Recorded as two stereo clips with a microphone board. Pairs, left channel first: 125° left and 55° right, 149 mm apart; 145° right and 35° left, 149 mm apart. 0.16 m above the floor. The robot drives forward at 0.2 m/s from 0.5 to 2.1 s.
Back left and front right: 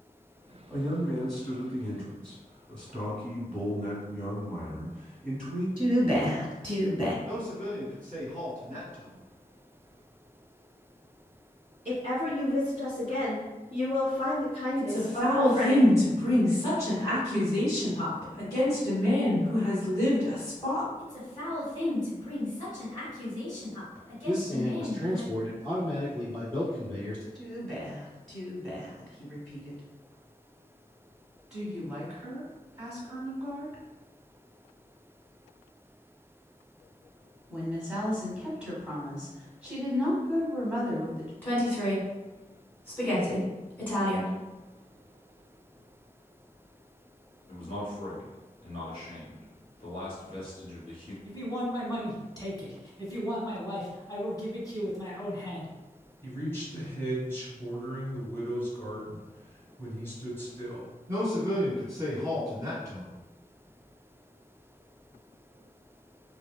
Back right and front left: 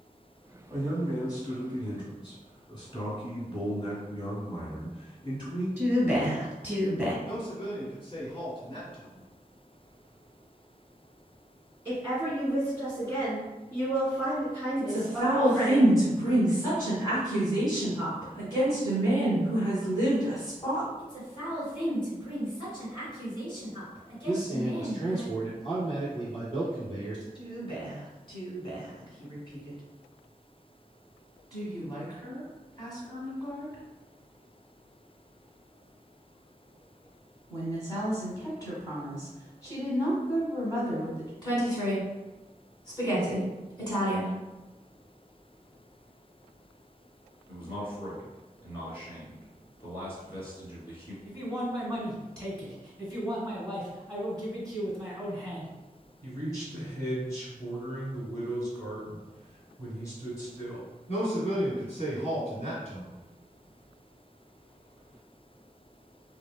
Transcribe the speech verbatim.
A young man stood at the entrance, a stocky, bull-necked young miner in tweed. Too bad, too bad. No civilian could say halt in that town. If ever you visit us again, you will find the kindness of our foul thing to bring such an accusation up against a man who has lived a spot. It's a foul thing to bring such an accusation up against a man. This sand is transported automatically by belt conveyors. Too bad, too bad, he repeated. Do you like her? Asked Ermengarde. When Miss Allison kept her promise, she did not go to her mother with the twenty-three. Spaghetti. Italian. It was not afraid and not ashamed. The last vestige of the human. If you want my money, take it. If you want my life, I will give it to you with my own hand. He reached the hedge bordering the widow's garden when he stood still. No civilian could say halt in that tone.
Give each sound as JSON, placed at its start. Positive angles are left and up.
{"t": 0.7, "sound": "a man speaking", "azimuth_deg": -145, "distance_m": 1.6}
{"t": 5.8, "sound": "a woman speaking", "azimuth_deg": -40, "distance_m": 1.0}
{"t": 7.2, "sound": "a man speaking", "azimuth_deg": -160, "distance_m": 1.8}
{"t": 11.8, "sound": "a woman speaking", "azimuth_deg": 140, "distance_m": 1.5}
{"t": 14.8, "sound": "a woman speaking", "azimuth_deg": 170, "distance_m": 1.4}
{"t": 21.0, "sound": "a woman speaking", "azimuth_deg": 170, "distance_m": 1.9}
{"t": 24.2, "sound": "a man speaking", "azimuth_deg": -100, "distance_m": 1.5}
{"t": 27.4, "sound": "a woman speaking", "azimuth_deg": -150, "distance_m": 1.5}
{"t": 31.5, "sound": "a woman speaking", "azimuth_deg": -125, "distance_m": 1.6}
{"t": 37.5, "sound": "a woman speaking", "azimuth_deg": -125, "distance_m": 1.3}
{"t": 41.4, "sound": "a woman speaking", "azimuth_deg": -175, "distance_m": 1.5}
{"t": 47.5, "sound": "a man speaking", "azimuth_deg": 170, "distance_m": 1.9}
{"t": 51.2, "sound": "a man speaking", "azimuth_deg": 135, "distance_m": 1.2}
{"t": 56.2, "sound": "a man speaking", "azimuth_deg": 180, "distance_m": 1.3}
{"t": 61.1, "sound": "a man speaking", "azimuth_deg": -120, "distance_m": 1.4}